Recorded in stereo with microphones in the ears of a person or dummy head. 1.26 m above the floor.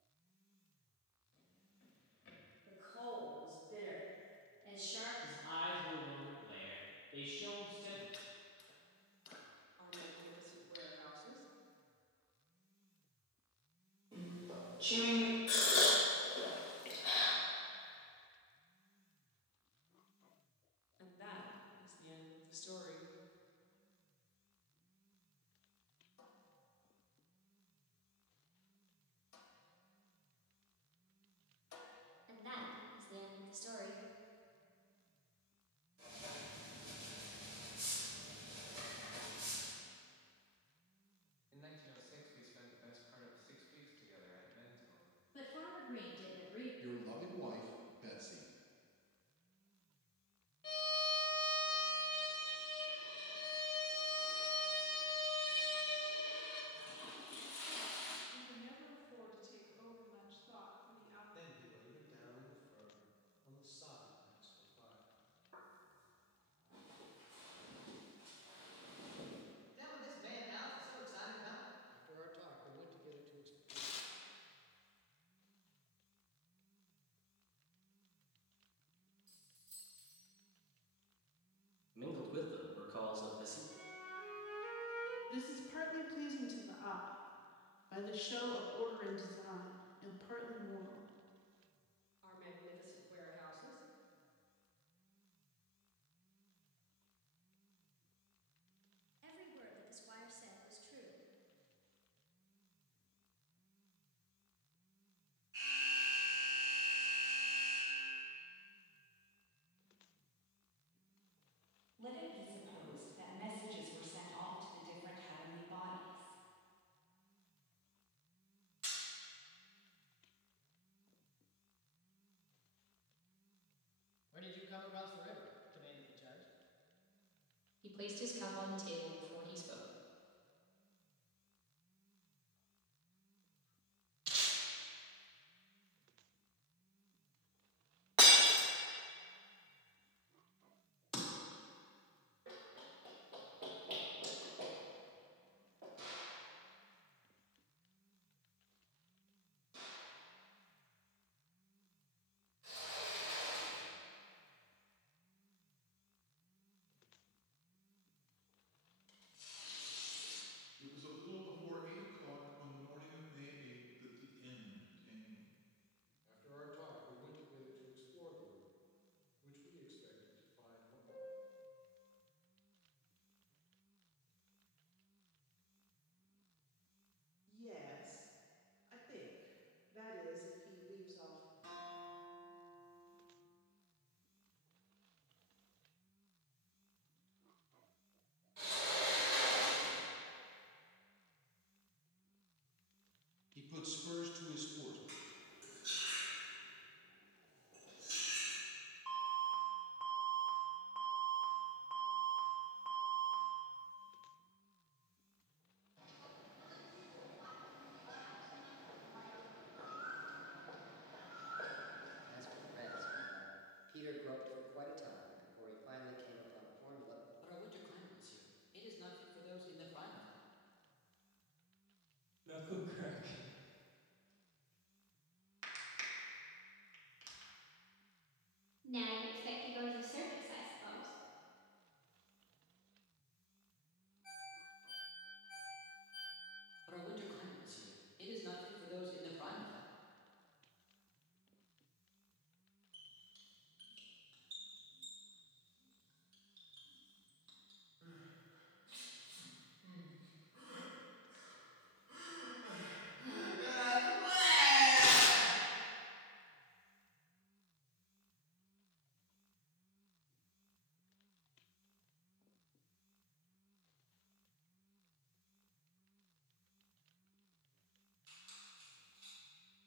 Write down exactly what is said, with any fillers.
The coal was bitter, and Sharky's eyes were one glare. They shone steadily. Are magnificent warehouses? Chewing. And that is the end of the story. And that is the end of the story. In nineteen oh six, we spent the best part of six weeks together at Mentor. But Farmer Green didn't agree. Your loving wife, Betsy. We could never afford to take over much thought for the outcome. Then he laid it down in the fur on the side next to the fire. That what this man Alf is so excited about? After our talk, we went together to explore. Mingled with them were calls of the sea. This is partly pleasing to the eye by the show of order and design, and partly moral. Our magnificent warehouses. Every word that the squire said was true. Let it be supposed that messages were sent off to the different heavenly bodies. Where did you come across the river? Demanded the judge. He placed his cup on the table before he spoke. It was a little before eight o'clock on the morning of May eighth that the end came. After our talk, we went together to explore the room, which we expected to find home. Yes, I think. That is, if he leaves off. He put spurs to his horse. As for friends, Peter groped for quite a time before he finally came upon a formula. But our winter climate, monsieur, it is not fit for those in the prime of life. Knuckle crack. Now you expect to go to the circus, I suppose. But our winter climate, monsieur, it is not fit for those in the prime of life.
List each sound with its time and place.
1.3 s a drawer: 45° left (ahead or behind), 0.8 m
2.7 s a woman speaking: 55° right (ahead or behind), 1.3 m
5.2 s a man speaking: 50° right (ahead or behind), 1.8 m
8.1 s chopping: 45° left (ahead or behind), 0.9 m
9.8 s a woman speaking: 70° right (ahead or behind), 0.9 m
14.1 s chewing: 20° right (ahead or behind), 1.0 m
15.5 s a gasp: 40° left (ahead or behind), 0.9 m
21.0 s a woman speaking: 50° left (ahead or behind), 0.8 m
26.2 s a cupboard door: 75° left (ahead or behind), 0.7 m
32.3 s a woman speaking: 60° right (ahead or behind), 1.0 m
36.0 s writing: 70° right (ahead or behind), 1.6 m
41.5 s a man speaking: 10° right (ahead or behind), 1.3 m
45.3 s a woman speaking: 40° left (ahead or behind), 1.3 m
46.8 s a man speaking: 50° right (ahead or behind), 0.9 m
50.6 s a violin: 25° left (ahead or behind), 0.6 m
56.7 s a toilet flushing: 40° left (ahead or behind), 1.3 m
58.3 s a woman speaking: 35° right (ahead or behind), 1.7 m
61.3 s a man speaking: 10° left (ahead or behind), 1.5 m
65.5 s footsteps: 25° right (ahead or behind), 1.5 m; by 69.4 s 65° right (ahead or behind), 3 m
69.8 s a man speaking: 30° right (ahead or behind), 2.0 m
71.9 s a man speaking: 35° right (ahead or behind), 0.6 m
73.7 s tearing paper: 30° left (ahead or behind), 0.5 m
79.3 s keys jangling: 80° right, 1.9 m
82.0 s a man speaking: 70° right (ahead or behind), 1.1 m
83.7 s a flute: 5° right (ahead or behind), 0.6 m
85.3 s a woman speaking: 55° left (ahead or behind), 0.8 m
92.2 s a woman speaking: 50° right (ahead or behind), 1.1 m
99.2 s a woman speaking: 50° right (ahead or behind), 0.7 m
105.5 s an alarm: 15° right (ahead or behind), 1.2 m
112.0 s a woman speaking: 50° right (ahead or behind), 1.4 m
118.8 s a camera shutter: 45° right (ahead or behind), 1.0 m
124.3 s a man speaking: 35° left (ahead or behind), 0.9 m
127.8 s a woman speaking: 65° right (ahead or behind), 1.2 m
134.3 s tape being pulled: 25° right (ahead or behind), 0.8 m
138.2 s breaking glass: 25° right (ahead or behind), 0.8 m
141.1 s typing on a keyboard: 5° left (ahead or behind), 0.9 m
142.4 s running footsteps: 20° right (ahead or behind), 1.2 m; by 145.9 s 45° right (ahead or behind), 2.5 m
146.0 s a gunshot: 80° right, 1.3 m
152.6 s a sliding door: 50° right (ahead or behind), 1.5 m
159.1 s tearing paper: 60° left (ahead or behind), 0.8 m
160.8 s a man speaking: 60° right (ahead or behind), 1.3 m
166.2 s a man speaking: 10° left (ahead or behind), 1.5 m
171.1 s a piano: 55° left (ahead or behind), 0.9 m
177.5 s a woman speaking: 30° right (ahead or behind), 1.2 m
181.6 s a guitar: 50° right (ahead or behind), 1.6 m
188.6 s a sliding door: 50° right (ahead or behind), 1.3 m
193.6 s a man speaking: 35° right (ahead or behind), 0.9 m
195.1 s cutlery clinking: 70° right (ahead or behind), 1.9 m
199.1 s an alarm: 5° right (ahead or behind), 0.6 m
206.0 s a bird: 20° right (ahead or behind), 0.7 m
212.3 s a man speaking: 70° right (ahead or behind), 0.8 m
217.4 s a man speaking: 30° left (ahead or behind), 0.8 m
222.5 s a crack: 75° right (ahead or behind), 0.9 m
228.8 s a woman speaking: 75° right (ahead or behind), 0.9 m
234.2 s a ringtone: centre (ahead or behind), 1.6 m
236.9 s a man speaking: 10° left (ahead or behind), 1.3 m
242.9 s a squeak: 75° right (ahead or behind), 0.9 m
248.0 s crying: 60° right (ahead or behind), 1.6 m
254.9 s tearing paper: 10° left (ahead or behind), 0.6 m
268.3 s a squeak: 85° right, 1.5 m